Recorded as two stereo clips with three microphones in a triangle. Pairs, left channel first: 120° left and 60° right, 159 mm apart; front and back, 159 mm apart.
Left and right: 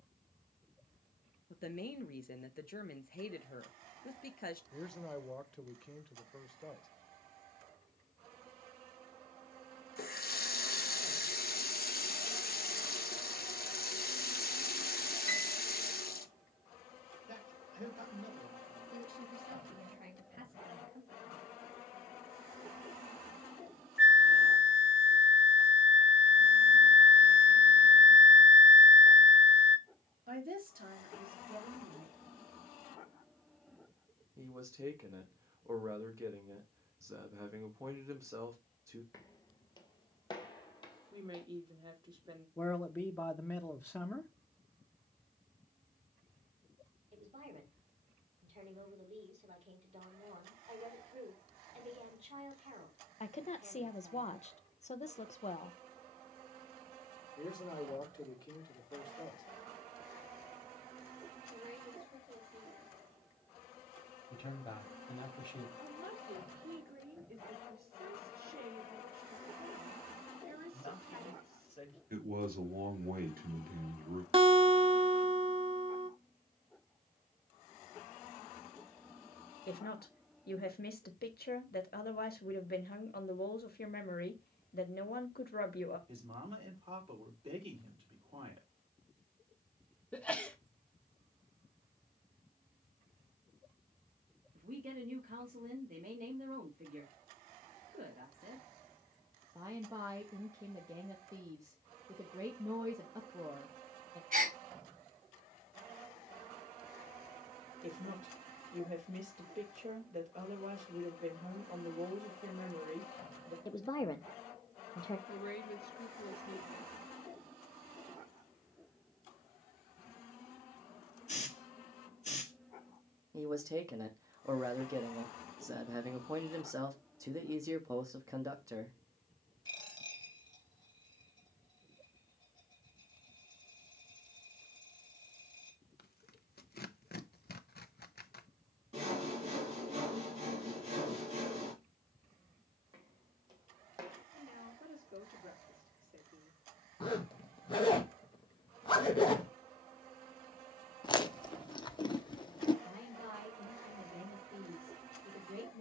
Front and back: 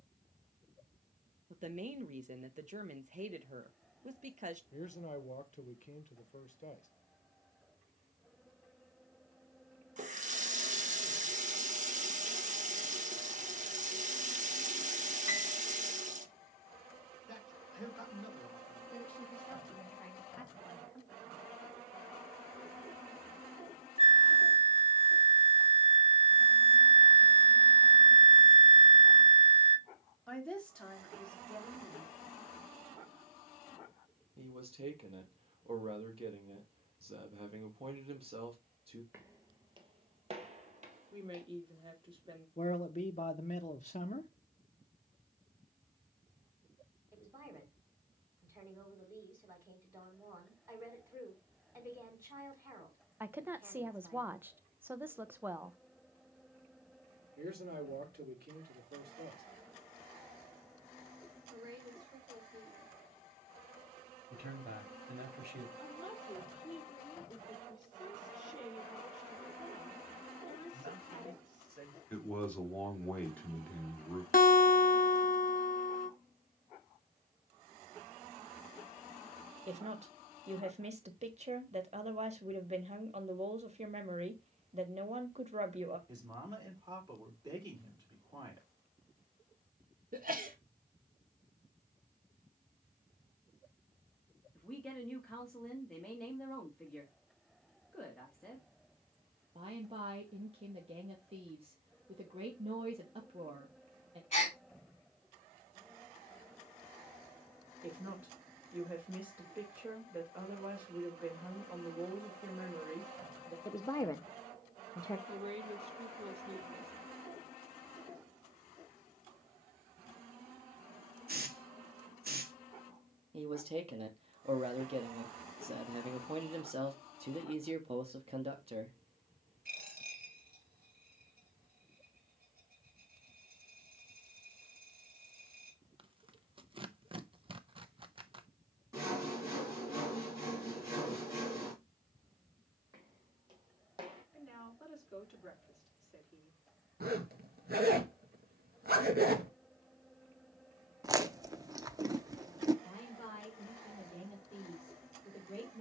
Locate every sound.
1.5 s a woman speaking: 140° left, 0.8 m
4.7 s a man speaking: 35° left, 0.9 m
10.0 s a running tap: 140° left, 0.8 m
15.3 s a piano: 40° right, 0.9 m
17.3 s a man speaking: 95° right, 3 m
18.9 s a woman speaking: 80° right, 1.9 m
24.0 s a flute: 25° left, 0.7 m
30.3 s a woman speaking: 85° right, 2 m
34.4 s a man speaking: 130° right, 2.0 m
39.1 s footsteps: 135° left, 1.1 m; by 41.5 s 175° left, 1.8 m
41.1 s a woman speaking: 125° right, 2.5 m
42.6 s a man speaking: 45° left, 0.7 m
47.1 s a woman speaking: 105° right, 5 m
53.2 s a woman speaking: 105° left, 0.7 m
57.4 s a man speaking: 175° right, 2.5 m
61.5 s a woman speaking: 115° right, 4 m
64.3 s a man speaking: straight behind, 2.5 m
65.8 s a woman speaking: 65° right, 4 m
70.7 s a man speaking: 170° left, 3 m
72.1 s a man speaking: 80° right, 2.5 m
74.3 s a guitar: 10° right, 0.7 m
79.7 s a woman speaking: 135° left, 1.4 m
86.1 s a man speaking: 115° right, 3.5 m
90.1 s a sneeze: 155° right, 1.1 m
94.5 s a woman speaking: 85° right, 1.6 m
99.5 s a woman speaking: 130° right, 1.3 m
104.3 s a gasp: 40° right, 1.6 m
107.8 s a woman speaking: 100° right, 4 m
113.7 s a woman speaking: 65° left, 0.6 m
115.3 s a woman speaking: 130° left, 1.2 m
121.3 s a hiss: 165° left, 1.6 m
123.3 s a man speaking: 130° right, 1.5 m
129.7 s a dropped coin: straight behind, 3 m
136.0 s tearing paper: 120° left, 0.6 m
138.9 s sawing: 110° right, 4 m
142.9 s footsteps: 115° right, 3 m; by 144.2 s 130° right, 2.5 m
144.3 s a woman speaking: 90° right, 4 m
147.0 s a zipper: straight behind, 1.4 m
151.0 s chewing: 140° left, 0.6 m
152.8 s a woman speaking: 80° right, 3.5 m